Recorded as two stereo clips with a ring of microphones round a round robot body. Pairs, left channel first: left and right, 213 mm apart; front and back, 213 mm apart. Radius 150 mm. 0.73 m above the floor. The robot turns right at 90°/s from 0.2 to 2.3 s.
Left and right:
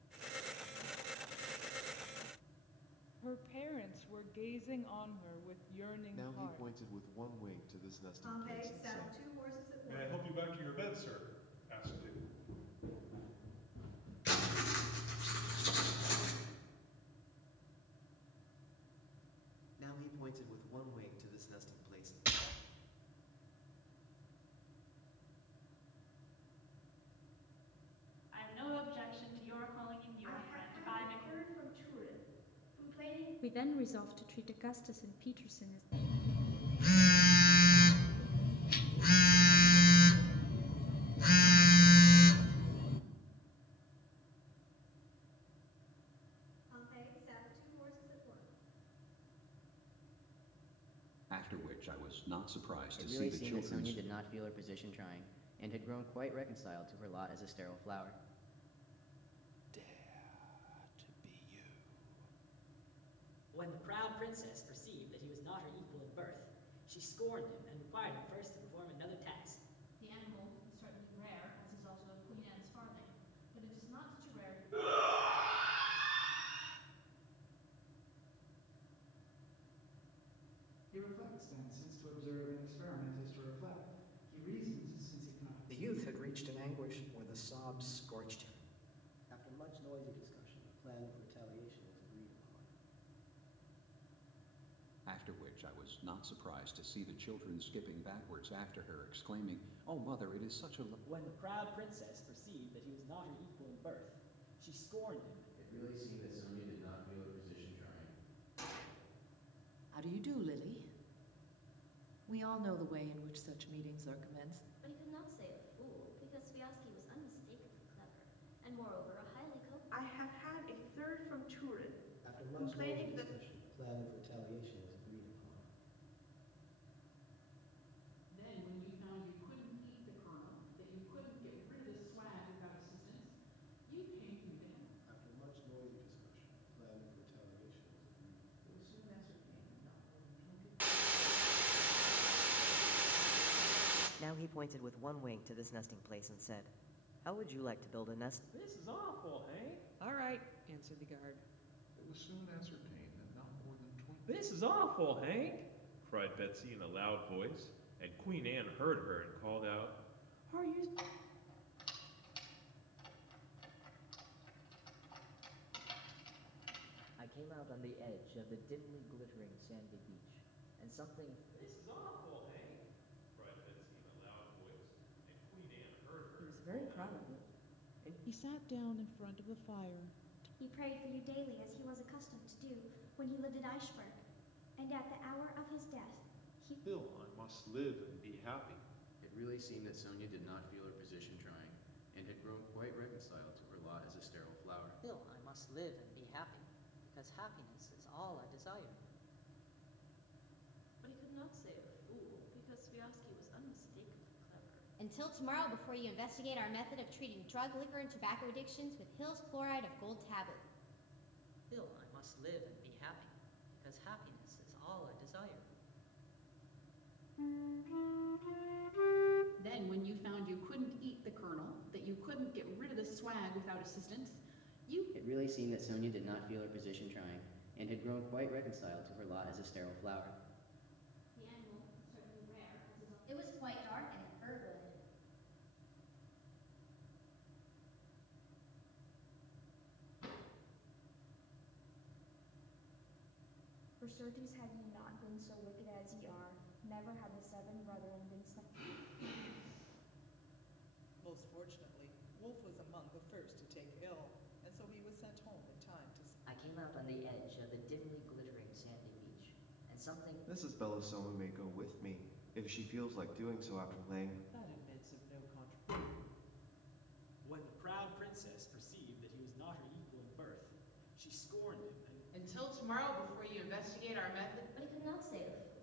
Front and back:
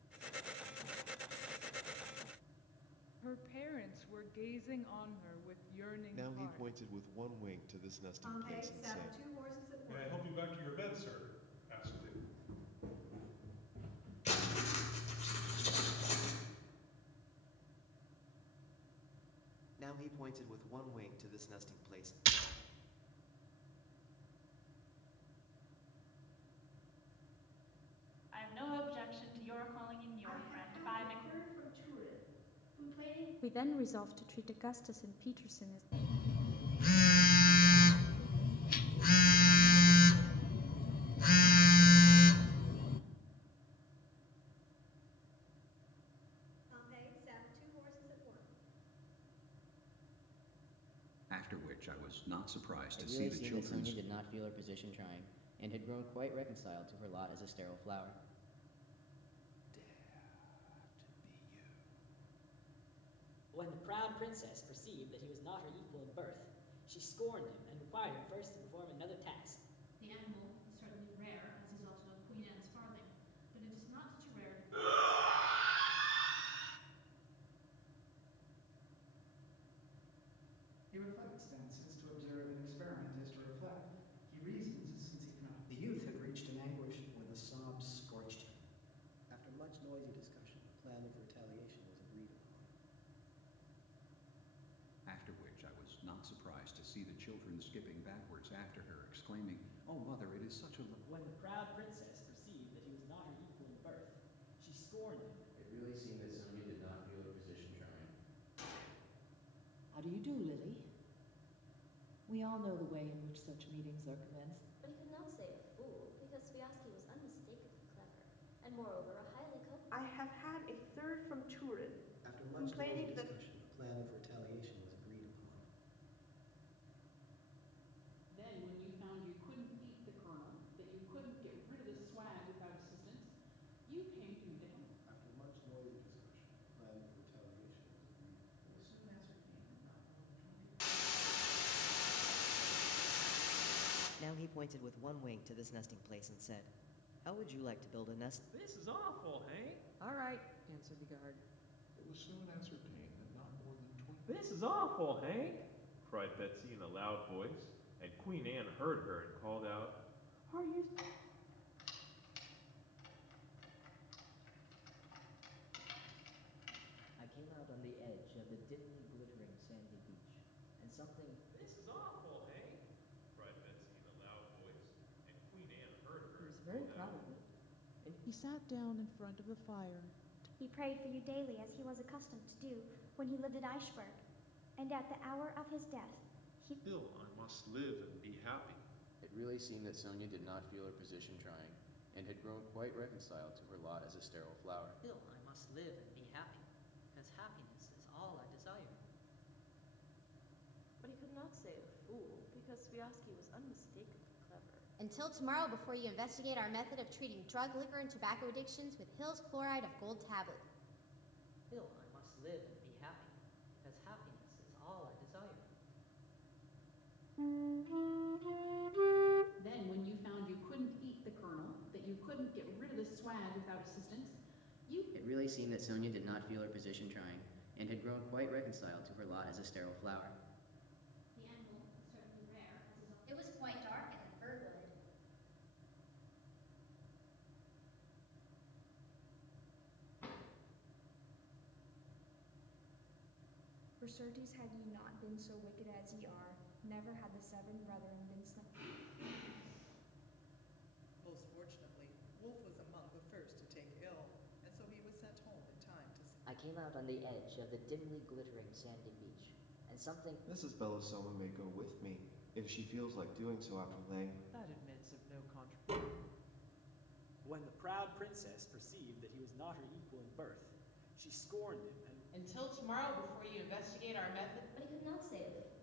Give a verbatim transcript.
Her parents were gazing on her with yearning Now he hearts. pointed with one wing to this nesting Pompey place and saddled said, two horses at "May I help you once. back to your bed, sir?" asked Dick. Now he pointed with one wing to this nesting place and said, "I have no objection to your calling in your I have friend had by a Mc..." word from Turin, complaining. We then resolved to treat Augustus and Peterson as Pompey saddled two horses at once. After which I was not surprised to It really see the seemed that Sonia children's... did not feel her position trying, and had grown quite reconciled to her lot as a sterile flower. Dare to be you. When the proud princess perceived that he was not her equal in birth, she scorned him and required him first to perform another task. The animal is certainly rare, as is also Queen Anne's farthing, but it is not such a rarity. He reflects, and since to observe an experiment is to reflect, he reasons since he cannot. The youth had reached an anguish where the sobs scorched him. After much noisy discussion, a plan of retaliation was agreed upon. After which I was not surprised to see the children skipping backwards after her, exclaiming, "Oh, mother, it is such a..." When the proud princess perceived that he was not her equal in birth, she scorned him. It really seemed that Sonia did not feel her position trying. How do you do, Lily? We all know the way in which such meetings are commenced. But he could not say a fool, because Sviazhsky was unmistakably clever, and moreover a highly co- I have had a third from Turin. After much noisy discussion, a plan of retaliation was agreed upon. Then, when you found you couldn't eat the colonel, that you couldn't get rid of the swag without assistance, you came to him. After much noisy discussion, a plan of retaliation was agreed upon. It was soon ascertained not more than twenty... Now he pointed with one wing to this nesting place and said, "How would you like to build a nest?" "This is awful, Hank." "All right," answered the guard. It was soon ascertained that not more than twenty... "This is awful, Hank," cried Betsy in a loud voice, and Queen Anne heard her and called out, "Are you..." I came out on the edge of the dimly glittering sandy beach, and something... "This is awful, Hank," cried Betsy in a loud voice, and Queen Anne heard her. He was very proud of it, and he sat down in front of the fire. "He prayed for you daily, as he was accustomed to do when he lived at Eichberg, and at the hour of his death, he..." "Still, I must live and be happy." It really seemed that Sonia did not feel her position trying, and had grown quite reconciled to her lot as a sterile flower. "Still, I must live and be happy, because happiness is all I desire." But he could not say a fool, because Sviazhsky was unmistakably clever. Until tomorrow, before you investigate our method of treating drug, liquor, and tobacco addictions with Hill's Chloride of Gold Tablet. Still, I must live and be happy, because happiness is all I desire. Then, when you found you couldn't eat the colonel, that you couldn't get rid of the swag without assistance, you... It really seemed that Sonia did not feel her position trying, and had grown quite reconciled to her lot as a sterile flower. The animal is certainly rare, as is... It was quite dark, and the fur glittered. For certes, had ye not been so wicked as ye are, never had the seven brethren been slain." Most fortunately, Wolfe was among the first to take ill, and so he was sent home in time to... I came out on the edge of the dimly glittering sandy beach, and something... Missus Bellasoma may go with me, if she feels like doing so after laying... That admits of no controversy. When the proud princess perceived that he was not her equal in birth, she scorned him and... Until tomorrow, before you investigate our method... But he could not say a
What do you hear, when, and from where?
3.2 s a woman speaking: 30° left, 0.7 m
6.1 s a man speaking: 150° left, 0.5 m
8.2 s a woman speaking: 90° left, 6.5 m
9.9 s a man speaking: 40° left, 4.5 m
11.8 s footsteps: 175° right, 1.7 m; by 14.2 s 125° left, 3.5 m
14.2 s writing: 60° left, 3 m
19.8 s a man speaking: 85° left, 1.6 m
22.2 s a splash: 175° right, 0.7 m
28.3 s a woman speaking: 90° left, 4.5 m
30.2 s a woman speaking: 110° left, 8 m
33.4 s a woman speaking: 70° left, 0.7 m
35.9 s a phone buzzing: 45° left, 0.7 m
46.7 s a woman speaking: 125° left, 3 m
51.3 s a man speaking: 155° right, 0.7 m
53.0 s a man speaking: 175° right, 0.5 m
59.7 s whispering: 40° right, 0.6 m
63.5 s a man speaking: 65° left, 2 m
70.0 s a woman speaking: 130° left, 5.5 m
74.7 s a shout: 175° right, 1.0 m
80.9 s a man speaking: 135° left, 6 m
85.7 s a man speaking: 10° left, 3.5 m
89.3 s a man speaking: 170° left, 1.4 m
95.1 s a man speaking: 30° right, 0.9 m
101.1 s a man speaking: 20° right, 1.4 m
105.6 s a man speaking: 125° left, 5 m
108.6 s a gunshot: 15° left, 3 m
109.9 s a woman speaking: 115° right, 0.7 m
114.8 s a woman speaking: 75° left, 3 m
119.9 s a woman speaking: 80° left, 2.5 m
122.2 s a man speaking: 160° left, 2.5 m
128.3 s a woman speaking: 120° left, 2 m
135.1 s a man speaking: 100° left, 7 m
138.6 s a man speaking: 125° left, 6 m
140.8 s a hiss: 10° right, 1.5 m
144.2 s a man speaking: 15° left, 0.5 m
148.5 s a man speaking: 165° left, 0.9 m
150.0 s a woman speaking: 120° right, 0.5 m
152.0 s a man speaking: 55° left, 2.5 m
154.3 s a man speaking: 105° right, 0.7 m
161.0 s keys jangling: 20° left, 3 m
167.2 s a man speaking: 20° right, 0.9 m
171.5 s a man speaking: 150° left, 3 m
176.4 s a woman speaking: 150° right, 1.1 m
178.3 s a woman speaking: 60° left, 0.5 m
180.6 s a woman speaking: 100° left, 1.4 m
186.8 s a man speaking: straight behind, 1.0 m
189.2 s a man speaking: 110° left, 1.3 m
195.0 s a man speaking: 15° left, 1.4 m
201.0 s a woman speaking: 80° left, 1.5 m
205.0 s a woman speaking: 125° left, 0.8 m
211.7 s a man speaking: 95° right, 1.0 m
217.4 s a flute: 110° left, 0.6 m
219.6 s a woman speaking: 40° right, 1.9 m
225.1 s a man speaking: 155° right, 0.8 m
231.3 s a woman speaking: 120° left, 6 m
233.3 s a woman speaking: 140° left, 5 m
240.2 s a drawer: 80° left, 3.5 m
244.0 s a woman speaking: 165° left, 1.2 m
248.7 s throat clearing: 100° left, 7.5 m
251.2 s a woman speaking: 35° left, 1.6 m
256.5 s a man speaking: 110° left, 1.8 m
260.5 s a man speaking: 165° right, 1.0 m
264.5 s a woman speaking: 100° left, 1.1 m
265.9 s tapping: 115° left, 1.0 m
267.4 s a man speaking: 100° left, 1.7 m
272.3 s a woman speaking: 60° left, 3.5 m
274.7 s a woman speaking: 55° left, 6 m